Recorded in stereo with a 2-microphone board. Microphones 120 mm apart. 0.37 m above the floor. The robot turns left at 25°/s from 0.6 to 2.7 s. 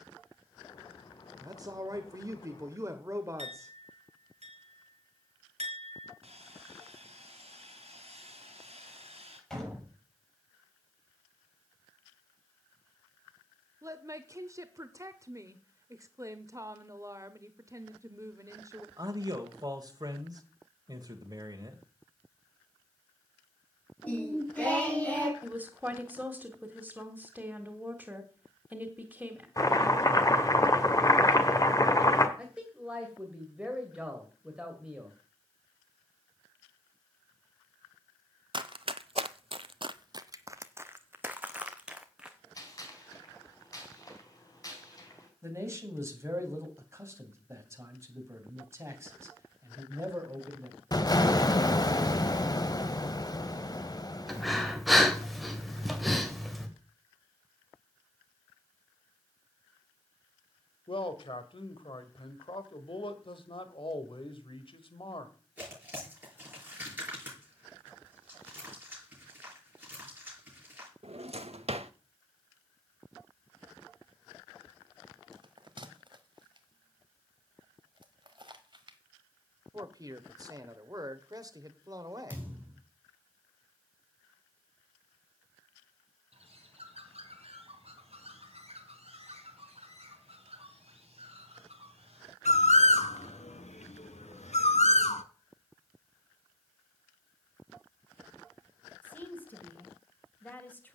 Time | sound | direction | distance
1.4 | a man speaking | 95° right | 1.0 m
3.4 | a clink | 65° right (ahead or behind) | 3.5 m
6.2 | sawing | 65° right (ahead or behind) | 3 m
9.5 | a door slam | 5° left (ahead or behind) | 6.5 m
13.8 | a woman speaking | 25° right (ahead or behind) | 1.0 m
19.0 | a man speaking | 35° right (ahead or behind) | 1.4 m
24.0 | singing | 10° left (ahead or behind) | 4.5 m
25.4 | a woman speaking | 15° right (ahead or behind) | 1.7 m
29.6 | chopping | 30° left (ahead or behind) | 1.6 m
32.4 | a man speaking | 10° right (ahead or behind) | 2.0 m
38.5 | running footsteps | 45° right (ahead or behind) | 0.8 m
42.6 | a gunshot | 30° left (ahead or behind) | 3.5 m
45.4 | a man speaking | 25° right (ahead or behind) | 2.5 m
50.9 | an explosion | 35° left (ahead or behind) | 0.9 m
54.3 | breathing | centre (ahead or behind) | 1.9 m
60.9 | a man speaking | 50° left (ahead or behind) | 1.5 m
65.6 | tearing paper | 15° right (ahead or behind) | 7.5 m
71.0 | a drawer | 65° right (ahead or behind) | 0.7 m
75.3 | a bell | 45° right (ahead or behind) | 1.4 m
79.7 | a man speaking | 30° right (ahead or behind) | 1.3 m
82.3 | a thud | 15° right (ahead or behind) | 2.5 m
86.3 | a bird | 65° right (ahead or behind) | 2 m
92.5 | a bird | 85° left | 1.0 m
99.0 | a woman speaking | 15° left (ahead or behind) | 2.0 m